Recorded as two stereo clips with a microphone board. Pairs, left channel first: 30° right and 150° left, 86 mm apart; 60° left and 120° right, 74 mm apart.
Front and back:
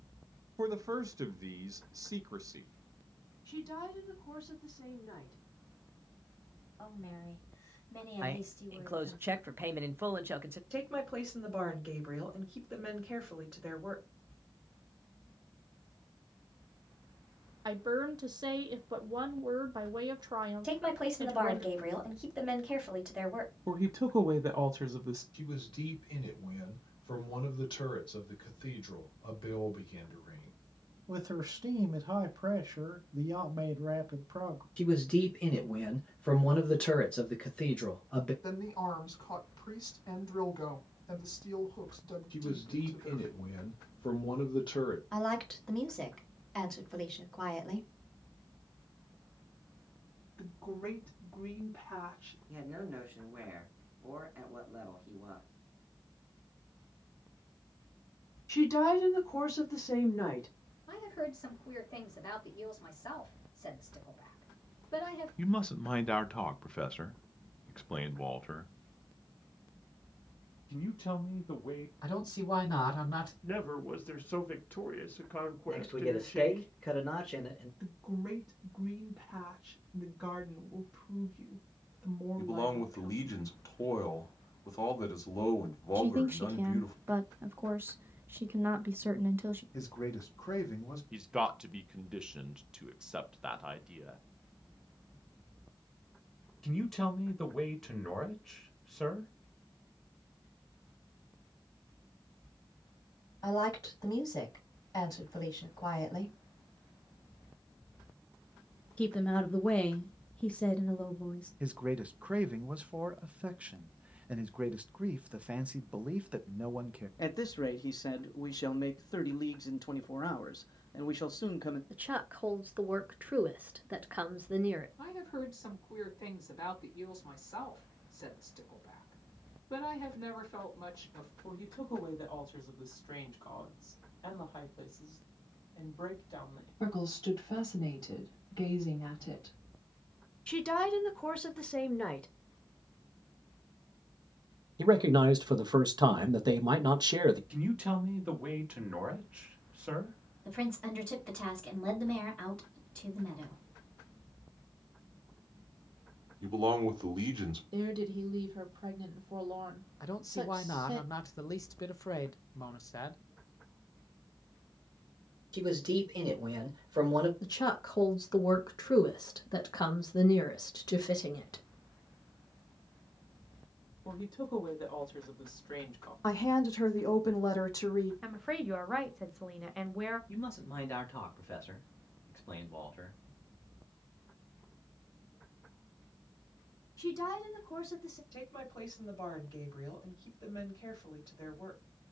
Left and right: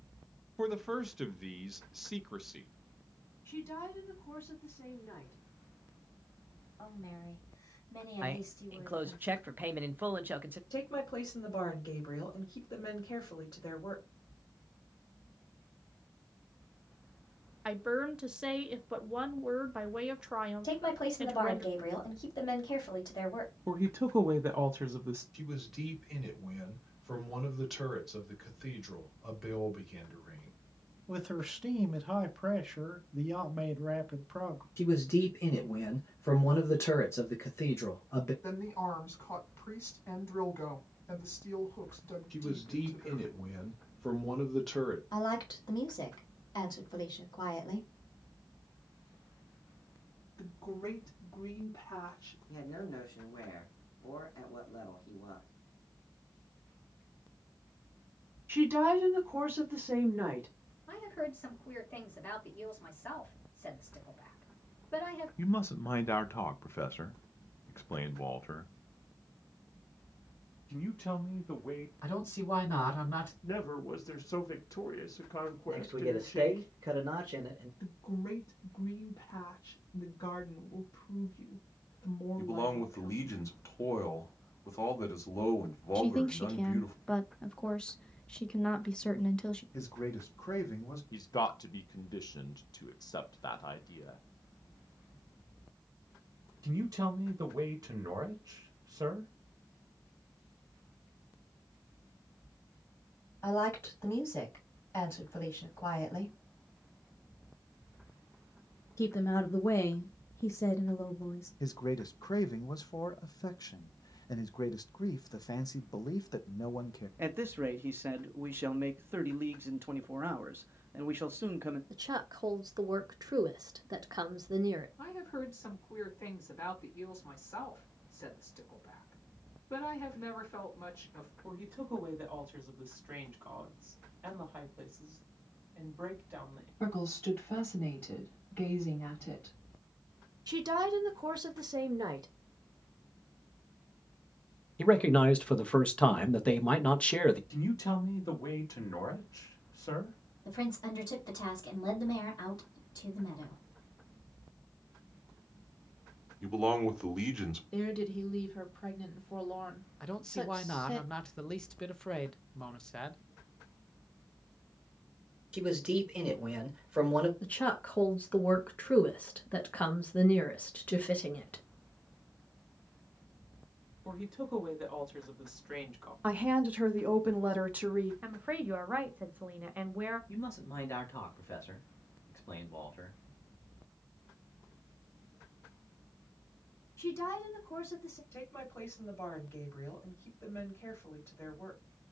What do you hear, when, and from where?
0.6 s a man speaking: 160° left, 0.5 m
3.5 s a woman speaking: 10° left, 3 m
6.8 s a woman speaking: 25° left, 2.5 m
8.2 s a man speaking: 165° right, 0.5 m
10.7 s a woman speaking: 70° left, 2 m
17.6 s a woman speaking: 165° left, 0.8 m
20.6 s a woman speaking: 70° left, 2 m
23.7 s a woman speaking: 170° right, 0.6 m
25.3 s a man speaking: 30° right, 2 m
31.1 s a man speaking: 160° left, 0.9 m
34.8 s a man speaking: 40° left, 0.9 m
38.4 s a woman speaking: 5° left, 3 m
42.3 s a man speaking: 25° right, 0.8 m
45.1 s a woman speaking: 55° left, 1.6 m
50.4 s a woman speaking: 40° left, 2 m
52.5 s a man speaking: 80° left, 2 m
58.5 s a woman speaking: 70° right, 1.2 m
60.9 s a woman speaking: straight ahead, 2 m
65.4 s a man speaking: 40° left, 0.5 m
70.7 s a man speaking: 10° right, 0.9 m
72.0 s a man speaking: 10° left, 3 m
73.4 s a man speaking: 35° left, 1.2 m
75.7 s a man speaking: 100° right, 0.9 m
77.8 s a woman speaking: 65° left, 1.1 m
82.4 s a man speaking: 15° left, 1.4 m
86.0 s a woman speaking: 130° left, 0.6 m
89.7 s a man speaking: 15° left, 1.3 m
91.1 s a man speaking: 70° left, 0.7 m
96.6 s a man speaking: 115° right, 0.9 m
103.4 s a woman speaking: 5° left, 3 m
109.0 s a woman speaking: 40° left, 0.6 m
111.6 s a man speaking: 80° left, 0.6 m
117.2 s a man speaking: 65° right, 0.7 m
121.9 s a woman speaking: 140° right, 0.7 m
125.0 s a woman speaking: 15° left, 3 m
131.4 s a woman speaking: 55° right, 1.9 m
136.8 s a woman speaking: 5° right, 3 m
140.5 s a woman speaking: 105° right, 0.8 m
144.8 s a man speaking: 135° left, 0.6 m
147.5 s a man speaking: 75° left, 1.4 m
150.4 s a woman speaking: 50° left, 2.5 m
156.4 s a man speaking: 160° left, 1.1 m
157.7 s a woman speaking: 140° left, 1.0 m
160.0 s a man speaking: 15° right, 0.6 m
165.5 s a man speaking: 165° left, 1.3 m
167.4 s a woman speaking: 5° right, 1.0 m
174.1 s a woman speaking: 40° right, 1.3 m
176.2 s a woman speaking: 60° right, 0.9 m
178.2 s a woman speaking: 125° right, 0.7 m
180.3 s a man speaking: 20° left, 1.5 m
187.0 s a woman speaking: 15° left, 1.7 m
188.3 s a woman speaking: straight ahead, 3 m